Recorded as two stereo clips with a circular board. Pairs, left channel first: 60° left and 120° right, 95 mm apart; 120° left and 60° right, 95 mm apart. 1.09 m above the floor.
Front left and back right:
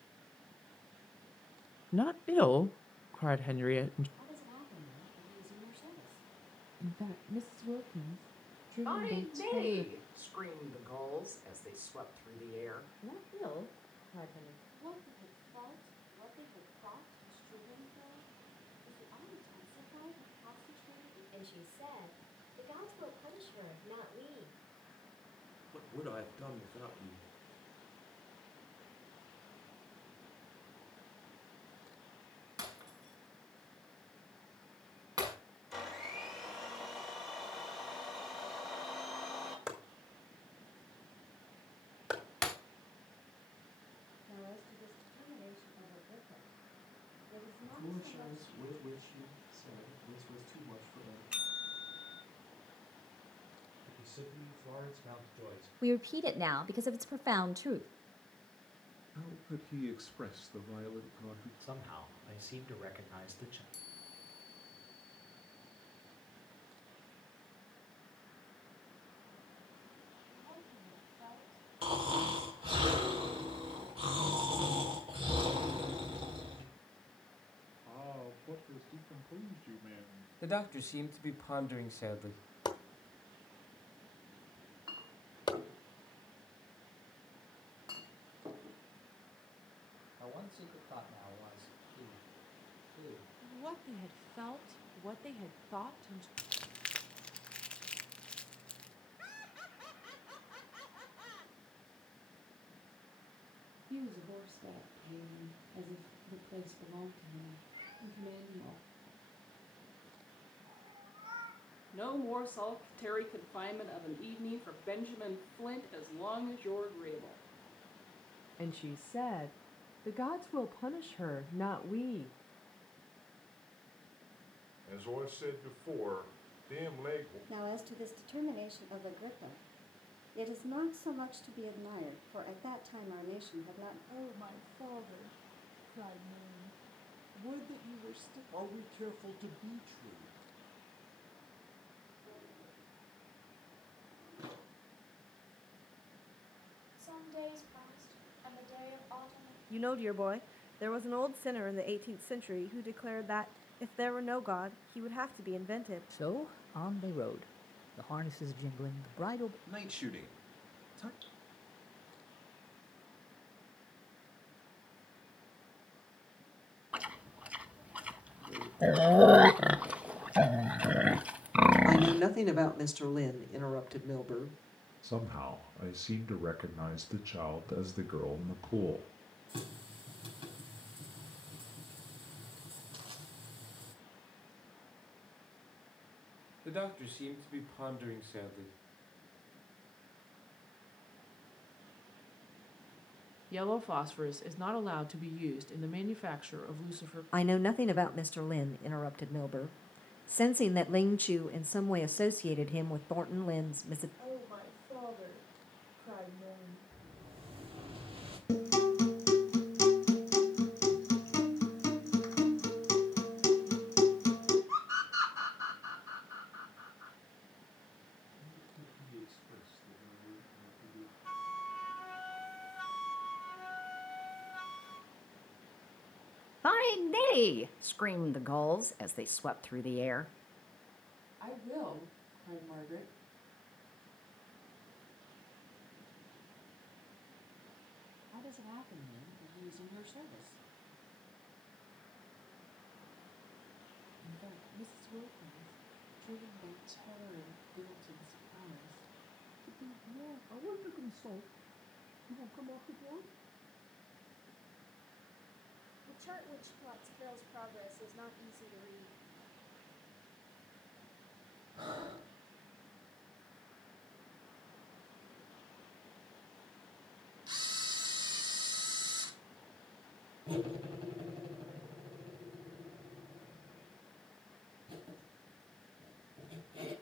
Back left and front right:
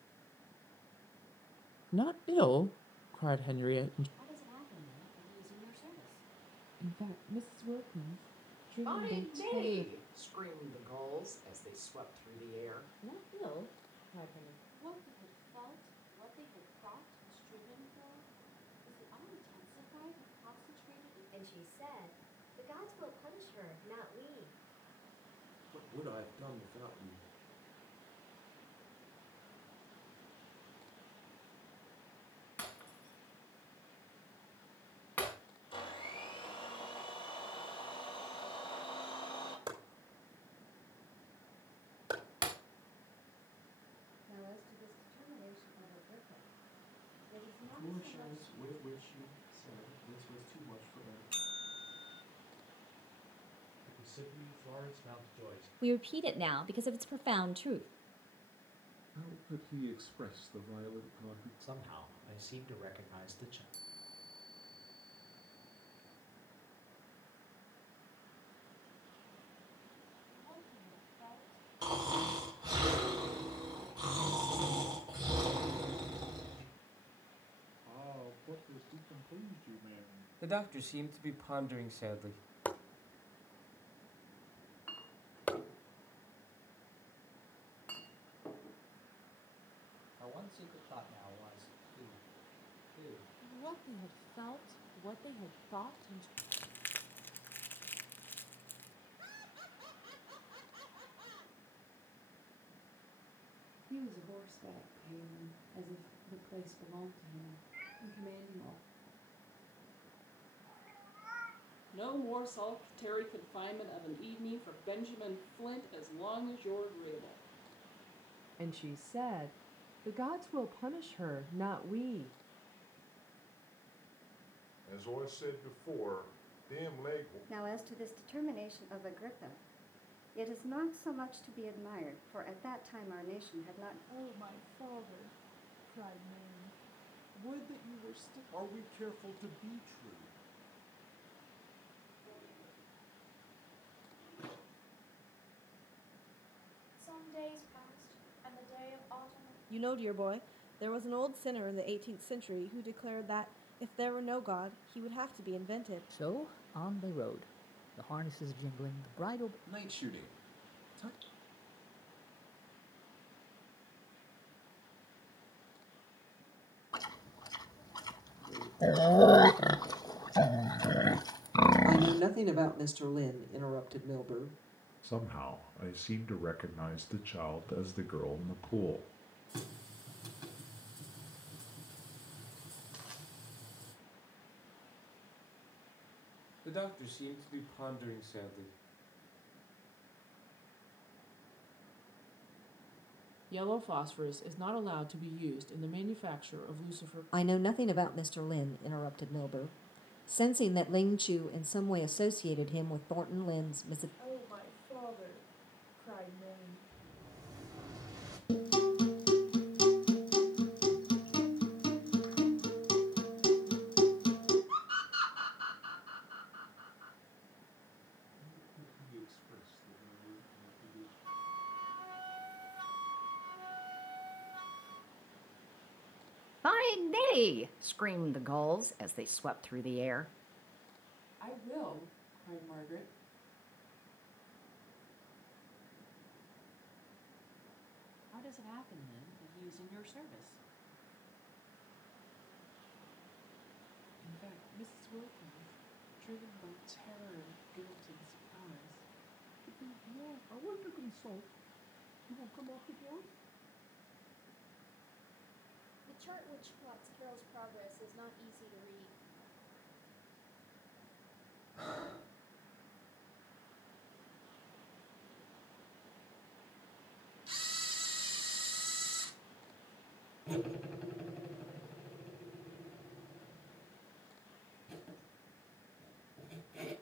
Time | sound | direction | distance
1.9 | a woman speaking | 130° left | 0.5 m
4.2 | a woman speaking | 110° right | 5 m
6.8 | a woman speaking | 75° right | 0.9 m
8.8 | a woman speaking | 50° right | 4 m
13.0 | a woman speaking | 115° left | 1.6 m
14.6 | a woman speaking | 95° right | 6.5 m
21.3 | a woman speaking | 115° right | 4 m
25.7 | a man speaking | 25° right | 4 m
32.6 | breaking glass | 165° right | 7 m
35.7 | a blender | 150° left | 4.5 m
39.7 | chopping | 35° right | 4 m
42.4 | breaking glass | 20° right | 1.7 m
44.3 | a woman speaking | 75° right | 4 m
47.6 | a man speaking | 170° right | 7.5 m
51.3 | a bell | 40° right | 1.3 m
53.9 | a man speaking | 85° right | 4 m
55.8 | a woman speaking | 65° right | 0.9 m
59.1 | a man speaking | 35° right | 1.1 m
61.6 | a man speaking | 50° right | 3 m
63.7 | a chime | 160° right | 2 m
70.2 | a woman speaking | 170° right | 7.5 m
71.8 | snoring | 100° right | 4 m
77.8 | a man speaking | 45° right | 1.9 m
80.4 | a man speaking | straight ahead | 1.4 m
82.7 | chopping | 50° left | 1.0 m
84.6 | a clink | 165° right | 1.6 m
90.2 | a man speaking | 95° right | 5.5 m
93.4 | a woman speaking | 155° left | 1.2 m
96.4 | crumpling | 115° left | 0.6 m
99.2 | laughter | 35° right | 4 m
103.9 | a woman speaking | 120° right | 2 m
107.7 | a cat meowing | 140° right | 2 m
111.9 | a woman speaking | 135° left | 1.9 m
118.6 | a woman speaking | 10° right | 0.8 m
124.9 | a man speaking | 170° left | 3 m
127.5 | a woman speaking | 135° right | 2 m
134.1 | a woman speaking | 95° right | 1.7 m
138.5 | a man speaking | 125° right | 2 m
142.2 | a drawer | 170° right | 6 m
147.0 | a woman speaking | 170° right | 7.5 m
149.7 | a woman speaking | 50° right | 0.7 m
156.1 | a man speaking | 95° left | 0.5 m
159.7 | a man speaking | 40° right | 2.0 m
161.2 | dripping | 80° right | 2.5 m
166.9 | chewing | 165° left | 0.5 m
171.8 | a woman speaking | 35° right | 2 m
175.0 | a man speaking | 170° right | 1.1 m
179.5 | a running tap | 105° right | 5 m
182.9 | crushing | 135° right | 4.5 m
186.7 | a man speaking | 170° left | 3 m
193.5 | a woman speaking | 40° right | 1.3 m
197.3 | a woman speaking | 130° left | 0.9 m
204.2 | a woman speaking | 170° right | 4 m
206.9 | an explosion | 110° right | 2 m
208.5 | a guitar | 120° left | 1.9 m
214.7 | a scream | 65° right | 4 m
218.4 | a man speaking | 90° right | 6.5 m
221.2 | a flute | 25° right | 0.8 m
226.6 | a woman speaking | 5° left | 0.7 m
231.4 | a woman speaking | 170° right | 6.5 m
238.3 | a woman speaking | 140° right | 2.5 m
244.2 | a woman speaking | 155° right | 2 m
250.5 | a man speaking | 160° right | 1.2 m
256.1 | a woman speaking | 60° right | 3 m
261.8 | breathing | 155° right | 3.5 m
267.5 | a camera shutter | 80° right | 1.6 m
270.5 | cutlery clinking | 145° right | 4 m